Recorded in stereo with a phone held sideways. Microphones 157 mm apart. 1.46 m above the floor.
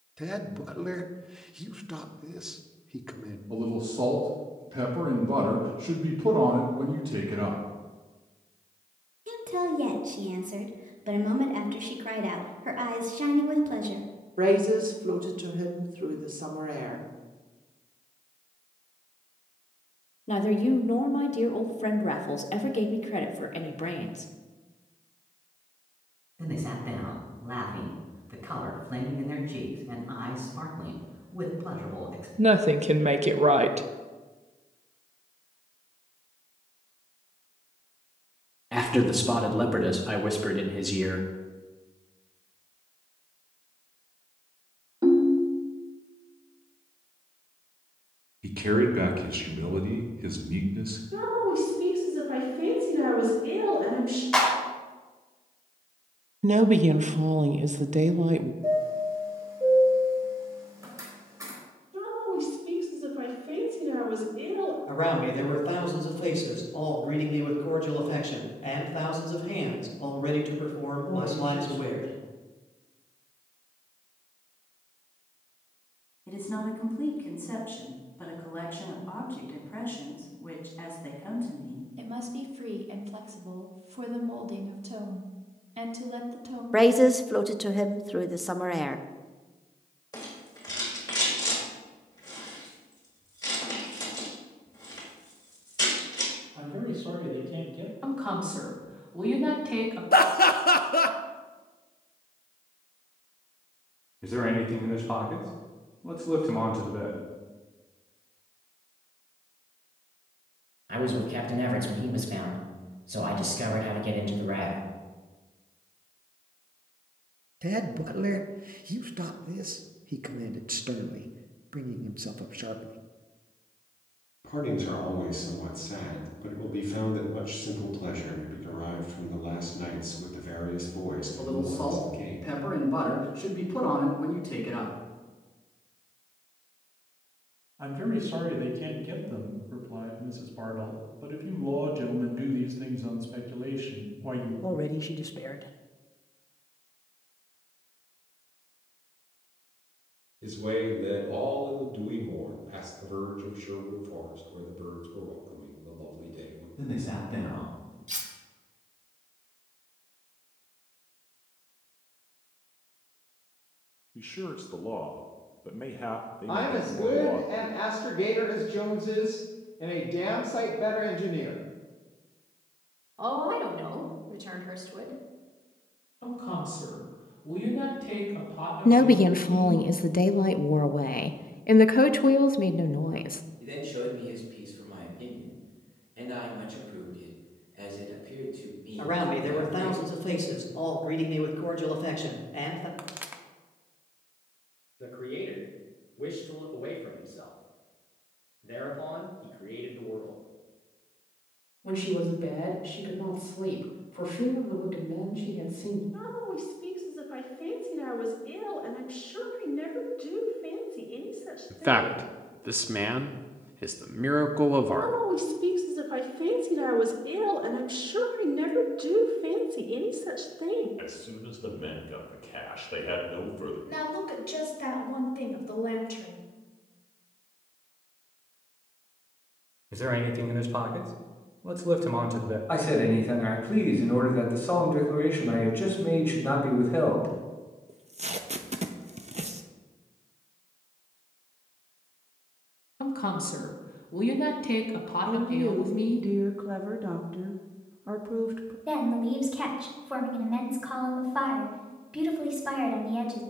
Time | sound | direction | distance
0.2 | a man speaking | 5° right (ahead or behind) | 1.0 m
3.5 | a man speaking | 35° right (ahead or behind) | 1.4 m
9.3 | a woman speaking | 55° right (ahead or behind) | 1.4 m
14.4 | a woman speaking | 60° right (ahead or behind) | 1.5 m
20.3 | a woman speaking | 50° left (ahead or behind) | 1.1 m
26.4 | a man speaking | 15° right (ahead or behind) | 3 m
32.4 | a woman speaking | 45° right (ahead or behind) | 0.6 m
38.7 | a man speaking | centre (ahead or behind) | 1.0 m
45.0 | a ringtone | 25° right (ahead or behind) | 1.3 m
48.4 | a man speaking | 75° right (ahead or behind) | 1.5 m
51.1 | a woman speaking | 75° right (ahead or behind) | 3 m
54.3 | a clap | 5° left (ahead or behind) | 3 m
56.4 | a woman speaking | 50° right (ahead or behind) | 0.6 m
58.6 | a chime | 25° right (ahead or behind) | 3.5 m
61.9 | a woman speaking | 45° right (ahead or behind) | 3 m
64.9 | a man speaking | 50° left (ahead or behind) | 3 m
71.0 | a man speaking | 80° left | 3 m
76.3 | a woman speaking | 15° left (ahead or behind) | 3.5 m
82.0 | a woman speaking | 45° right (ahead or behind) | 1.5 m
86.7 | a woman speaking | centre (ahead or behind) | 0.7 m
90.1 | a rattle | 25° left (ahead or behind) | 4.5 m
96.5 | a man speaking | 30° right (ahead or behind) | 4 m
98.0 | a woman speaking | 10° right (ahead or behind) | 4 m
100.1 | laughter | 75° left (ahead or behind) | 0.7 m
104.2 | a man speaking | 5° left (ahead or behind) | 1.7 m
110.9 | a man speaking | 85° right | 3 m
117.6 | a man speaking | 65° right (ahead or behind) | 0.8 m
124.4 | a man speaking | 70° left (ahead or behind) | 3.5 m
131.4 | a man speaking | 25° left (ahead or behind) | 3.5 m
137.8 | a man speaking | 20° right (ahead or behind) | 2.5 m
144.6 | a man speaking | 20° left (ahead or behind) | 0.8 m
150.4 | a man speaking | 55° right (ahead or behind) | 3.5 m
156.8 | a man speaking | 45° left (ahead or behind) | 2.5 m
158.1 | cutlery clinking | 50° right (ahead or behind) | 1.4 m
164.2 | a man speaking | 15° left (ahead or behind) | 0.7 m
166.5 | a woman speaking | 35° left (ahead or behind) | 1.2 m
173.2 | a woman speaking | 25° right (ahead or behind) | 1.8 m
176.2 | a woman speaking | 55° left (ahead or behind) | 3 m
178.8 | a woman speaking | 70° left (ahead or behind) | 0.6 m
183.6 | a man speaking | 75° right (ahead or behind) | 5 m
189.0 | a man speaking | 50° left (ahead or behind) | 1.6 m
193.0 | a pop | 10° right (ahead or behind) | 0.7 m
195.0 | a man speaking | 85° left | 1.7 m
201.8 | a woman speaking | 70° left (ahead or behind) | 3 m
206.1 | a woman speaking | 10° left (ahead or behind) | 2.5 m
211.7 | a man speaking | 15° right (ahead or behind) | 0.5 m
214.9 | a woman speaking | 30° right (ahead or behind) | 1.2 m
221.0 | a man speaking | 50° left (ahead or behind) | 2.5 m
223.9 | a woman speaking | 85° left | 2.5 m
229.9 | a man speaking | 20° right (ahead or behind) | 1.3 m
232.7 | a man speaking | 15° left (ahead or behind) | 2 m
237.9 | tape being pulled | 45° right (ahead or behind) | 0.6 m
243.0 | a woman speaking | 75° left (ahead or behind) | 1.2 m
245.3 | a woman speaking | 15° right (ahead or behind) | 0.7 m
248.9 | a woman speaking | 5° right (ahead or behind) | 3 m